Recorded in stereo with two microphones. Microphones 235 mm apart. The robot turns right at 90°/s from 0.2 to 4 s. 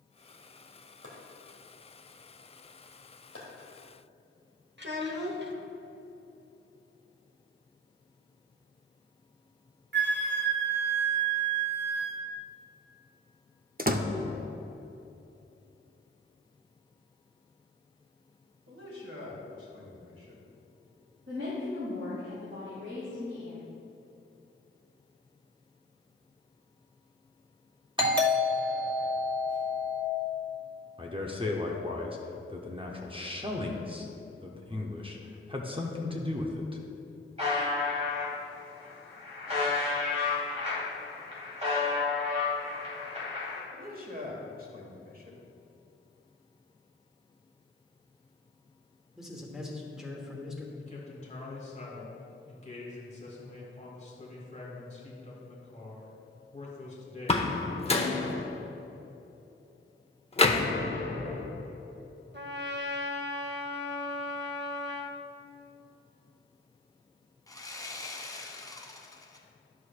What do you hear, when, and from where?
1.0 s chopping: 75° right (ahead or behind), 2.5 m; by 3.5 s 65° left (ahead or behind), 2.5 m
4.8 s a child speaking: 50° right (ahead or behind), 1.0 m
9.9 s a flute: 50° right (ahead or behind), 0.6 m
13.8 s a door slam: 40° right (ahead or behind), 0.5 m
18.7 s a man speaking: 70° right (ahead or behind), 2.5 m
21.3 s a woman speaking: 55° right (ahead or behind), 2.5 m
28.0 s a doorbell: 20° right (ahead or behind), 1.6 m
31.0 s a man speaking: 25° right (ahead or behind), 0.7 m
37.4 s a buzzer: 30° right (ahead or behind), 2.5 m
43.7 s a man speaking: 40° right (ahead or behind), 1.4 m
49.2 s a man speaking: centre (ahead or behind), 1.2 m
50.8 s a man speaking: 30° left (ahead or behind), 2 m
57.3 s a door slam: 25° left (ahead or behind), 0.7 m
62.3 s a trumpet: 50° right (ahead or behind), 0.6 m
67.5 s sawing: 15° left (ahead or behind), 0.9 m